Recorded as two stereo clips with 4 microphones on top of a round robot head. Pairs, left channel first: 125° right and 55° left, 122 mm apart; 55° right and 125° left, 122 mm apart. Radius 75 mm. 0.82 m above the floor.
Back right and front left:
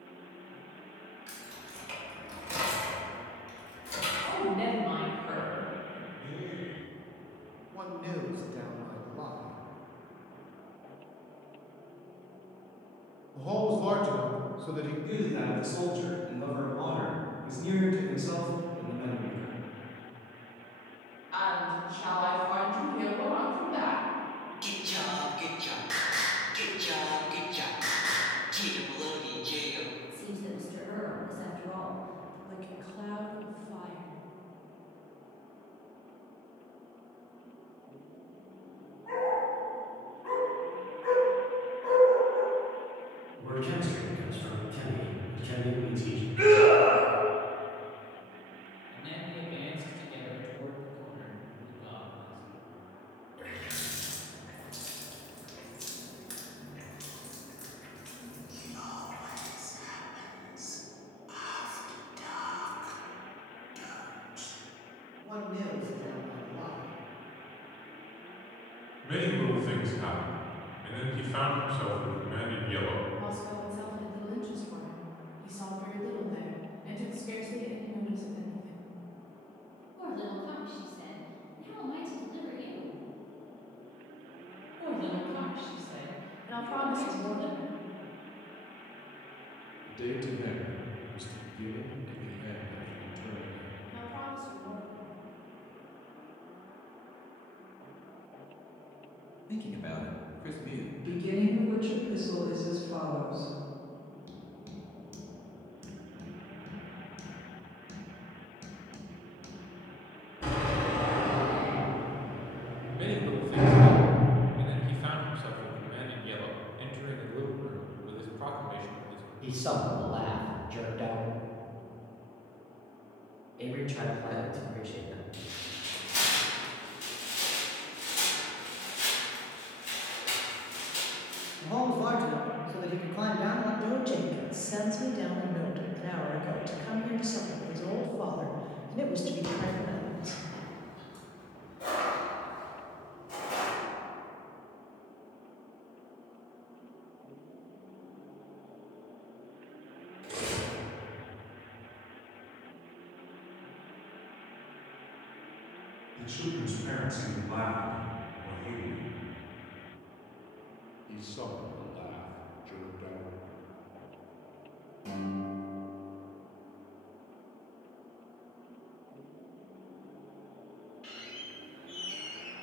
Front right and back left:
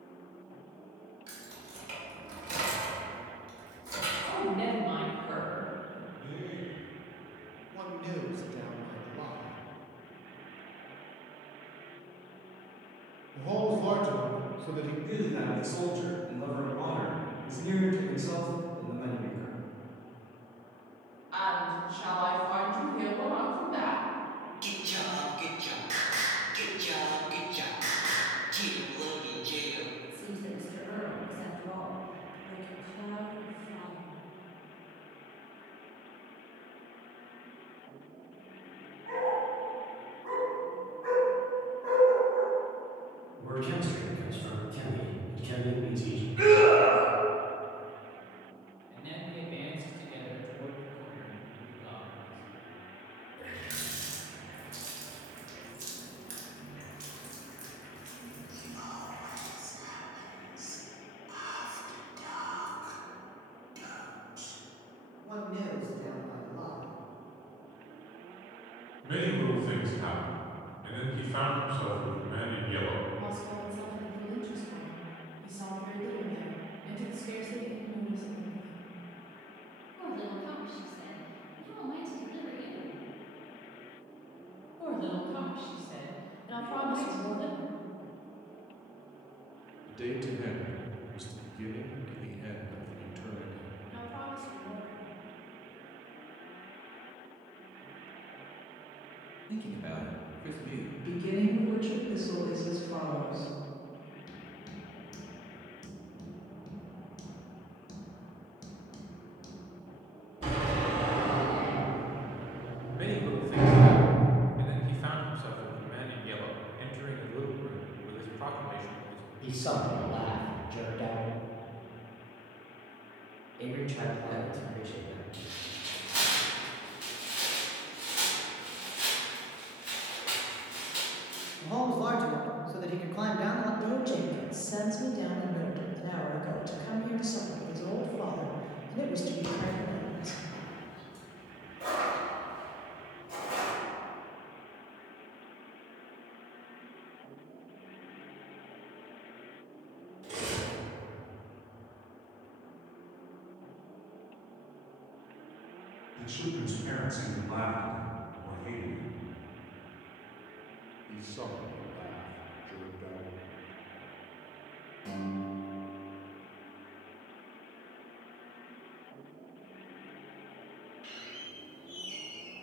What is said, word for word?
Oh, never mind her. One knows a downright lie. The hall was large enough so that he knew that the soldier and lover of honor was nearer to himself than the moneymaker. And shall I find you here when I'm from that? Get job, get job, get job, get job. It seems that Mister Earl is, after all, like a cloud of fire. The word chemistry comes from chemi, and chemi means heat. And then they advance together toward the corner of the goblins. It always happens after dark. Don't. One knows a downright lie. Many little things happen, and then he found himself with the man in yellow. Ross fell himself into the lynch's corner. He saw very little there, and took scarcely any notice of anything. Poor little cock, she said. The Almighty deliver you. Poor little cock, she said, and I'll promise you more than. The day to end was the beginning and the end of eternity. And I'll promise you more. Thinking about it, Chris Mew. Beginning of which epistle is as follows. Many little things happened, and then he found himself with the man in yellow, entering a little room with his proclamation of his. He summoned a laugh and jerked out. Avery tried planned to appreciate that. The hall was large enough so that he could climb down like Lord Jenkins sends me down a note an hour ago to come here to supper with his old father, and it was to be private evidence. The children's parents either laughed at him or hated him. He summoned a laugh, jerked out.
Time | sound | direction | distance
1.3 | keys jangling | 80° left | 1.4 m
4.2 | a woman speaking | 140° left | 1.9 m
6.1 | a man speaking | 170° left | 1.9 m
7.7 | a man speaking | 125° left | 0.6 m
13.3 | a man speaking | 140° left | 0.7 m
15.1 | a man speaking | 170° right | 1.4 m
21.3 | a woman speaking | 175° left | 1.8 m
24.6 | singing | 140° left | 0.6 m
30.0 | a woman speaking | 160° right | 1.5 m
32.5 | a woman speaking | 40° right | 0.8 m
39.1 | a dog barking | 165° left | 1.4 m
43.4 | a man speaking | 165° left | 1.6 m
46.4 | a scream | 85° left | 1.6 m
48.9 | a man speaking | 160° right | 1.0 m
53.4 | a running tap | 150° left | 0.8 m
58.5 | whispering | 135° left | 1.0 m
65.2 | a man speaking | 130° left | 1.5 m
69.0 | a man speaking | 150° left | 1.2 m
73.2 | a woman speaking | 145° left | 0.9 m
80.0 | a woman speaking | 135° right | 1.3 m
84.8 | a woman speaking | 35° left | 0.6 m
86.5 | a woman speaking | 70° right | 0.5 m
89.9 | a man speaking | 145° right | 0.7 m
93.9 | a woman speaking | 145° right | 0.9 m
99.5 | a man speaking | 175° right | 0.6 m
101.0 | a woman speaking | 85° left | 1.5 m
104.3 | tapping | 10° right | 0.6 m
110.4 | a door slam | 160° left | 1.7 m
112.9 | a man speaking | 70° left | 0.5 m
119.4 | a man speaking | 25° right | 0.7 m
123.6 | a man speaking | 140° left | 1.2 m
125.3 | tearing paper | 150° right | 1.5 m
131.6 | a man speaking | 140° right | 0.6 m
133.8 | a woman speaking | 50° right | 0.7 m
139.4 | footsteps | 70° right | 0.9 m
150.2 | cutlery clinking | 100° left | 0.7 m
156.2 | a man speaking | 85° left | 1.5 m
161.1 | a man speaking | 165° right | 0.6 m
165.1 | a guitar | 35° left | 0.6 m
171.0 | a squeak | 150° left | 1.5 m